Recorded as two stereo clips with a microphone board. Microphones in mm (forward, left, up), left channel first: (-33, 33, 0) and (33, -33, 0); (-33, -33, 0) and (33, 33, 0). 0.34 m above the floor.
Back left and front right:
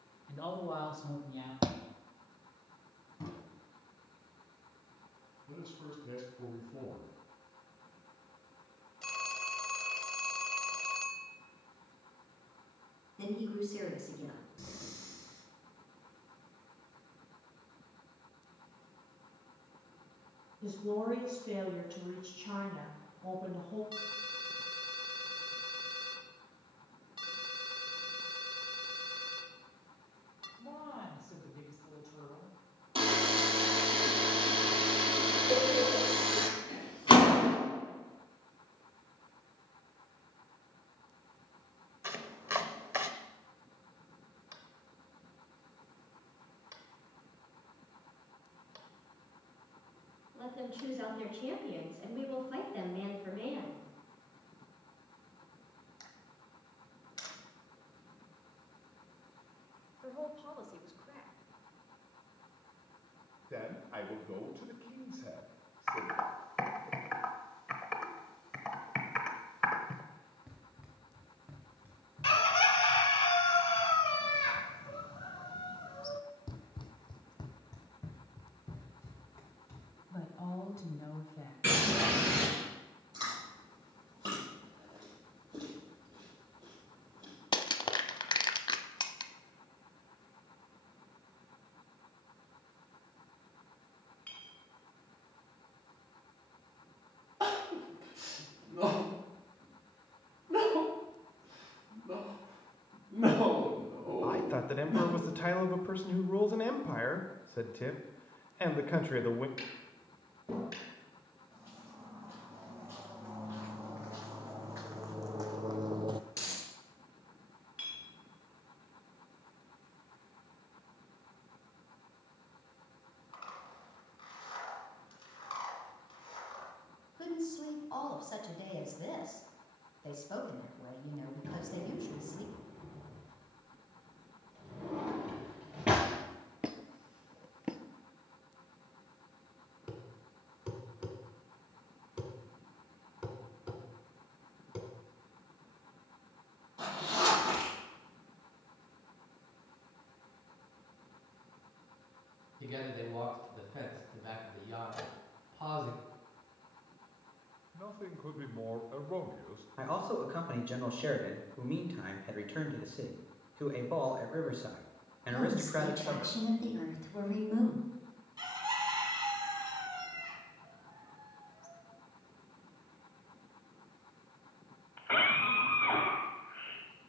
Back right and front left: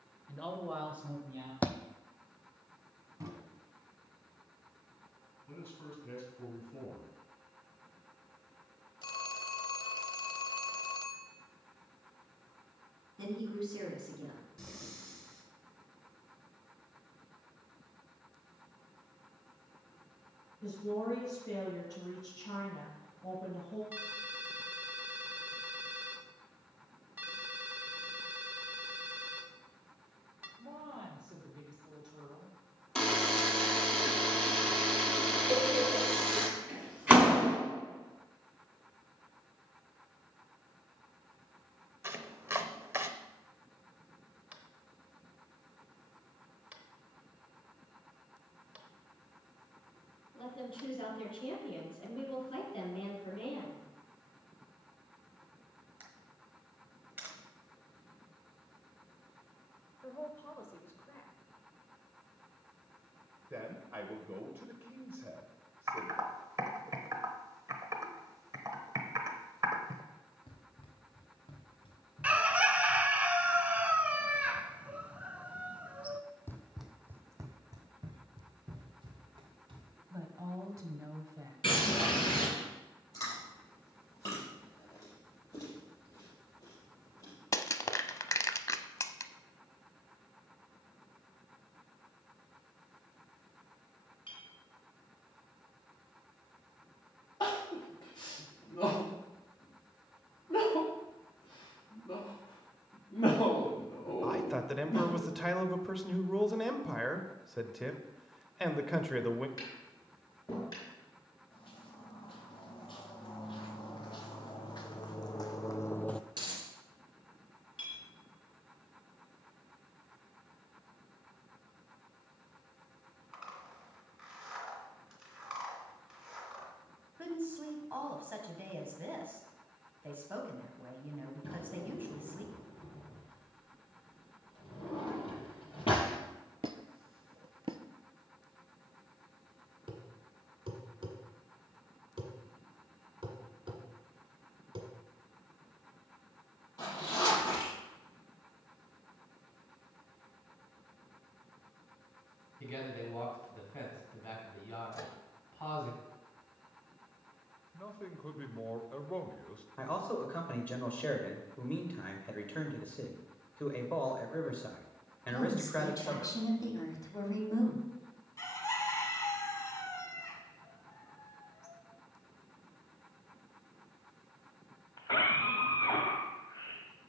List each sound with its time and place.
0.3 s a man speaking: 175° right, 1.0 m; by 1.5 s 100° left, 2 m
1.6 s a thud: 65° right, 0.6 m
3.2 s a drawer: 95° left, 1.5 m
5.5 s a man speaking: 75° right, 3 m
9.0 s a phone ringing: 145° right, 0.7 m
13.2 s a woman speaking: 80° left, 3.5 m
14.6 s breathing: 145° left, 1.8 m
20.6 s a woman speaking: 85° right, 4.5 m
23.9 s a ringtone: 25° right, 0.9 m
30.6 s a woman speaking: 80° left, 4 m
33.0 s a buzzer: 55° right, 1.5 m
35.5 s a door slam: 115° left, 2.5 m
42.0 s chopping: straight ahead, 0.6 m
44.5 s tapping: 20° right, 0.9 m
50.3 s a woman speaking: 115° right, 3.5 m
56.0 s a camera shutter: 105° left, 1.3 m
60.0 s a woman speaking: 130° right, 0.9 m
63.5 s a man speaking: straight ahead, 1.1 m
65.9 s typing on a keyboard: 60° left, 1.1 m
70.5 s running footsteps: 125° right, 1.4 m; by 73.1 s 110° right, 2.5 m
72.2 s a bird: 120° left, 0.5 m
76.5 s running footsteps: 165° left, 0.6 m; by 79.9 s 75° left, 3 m
80.1 s a woman speaking: 85° left, 1.6 m
81.6 s a bird: 110° right, 3.5 m
83.1 s chewing: 85° right, 4.5 m
87.5 s crushing: 170° left, 0.5 m
94.3 s a clink: 145° right, 2.5 m
97.4 s crying: 95° right, 3.5 m
104.2 s a man speaking: 130° left, 0.9 m
109.6 s tapping: 90° right, 5 m
111.5 s footsteps: 110° right, 4.5 m; by 116.2 s 55° right, 0.5 m
116.3 s a dropped coin: 80° left, 2.5 m
117.8 s a clink: 120° right, 3 m
123.3 s a zipper: 125° left, 2.5 m
127.2 s a woman speaking: 110° left, 1.8 m
131.4 s a drawer: 120° right, 5 m
136.6 s a squeak: 35° left, 0.7 m
139.9 s a thud: 35° left, 1.7 m
146.8 s a zipper: 90° right, 4.5 m
152.6 s a man speaking: 75° right, 3.5 m
154.9 s a microwave: 140° right, 1.0 m
157.7 s a man speaking: 75° right, 0.9 m
159.8 s a man speaking: 85° right, 1.3 m
165.3 s a woman speaking: 175° right, 1.9 m
168.4 s a bird: 80° right, 0.9 m
175.0 s a scream: 165° right, 1.9 m